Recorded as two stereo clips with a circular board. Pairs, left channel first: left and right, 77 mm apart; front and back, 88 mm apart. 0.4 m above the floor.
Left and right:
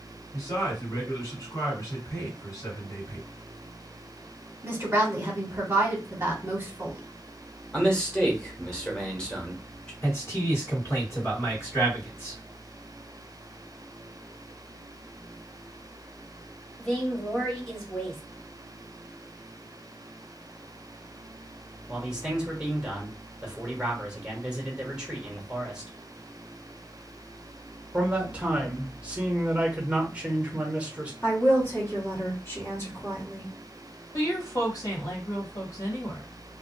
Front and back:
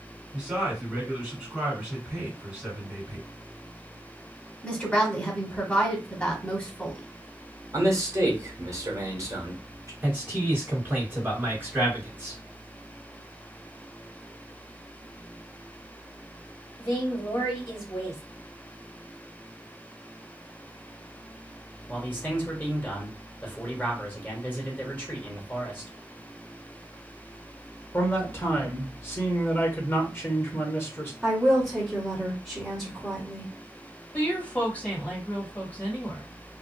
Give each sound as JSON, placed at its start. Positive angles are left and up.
{"t": 0.3, "sound": "a man speaking", "azimuth_deg": 115, "distance_m": 1.9}
{"t": 4.6, "sound": "a woman speaking", "azimuth_deg": -60, "distance_m": 1.0}
{"t": 7.7, "sound": "a man speaking", "azimuth_deg": 160, "distance_m": 1.0}
{"t": 10.0, "sound": "a man speaking", "azimuth_deg": 120, "distance_m": 1.8}
{"t": 16.8, "sound": "a woman speaking", "azimuth_deg": 20, "distance_m": 1.7}
{"t": 21.9, "sound": "a man speaking", "azimuth_deg": -30, "distance_m": 1.1}
{"t": 27.9, "sound": "a man speaking", "azimuth_deg": -30, "distance_m": 0.9}
{"t": 31.2, "sound": "a woman speaking", "azimuth_deg": 95, "distance_m": 1.5}
{"t": 34.1, "sound": "a woman speaking", "azimuth_deg": 70, "distance_m": 1.4}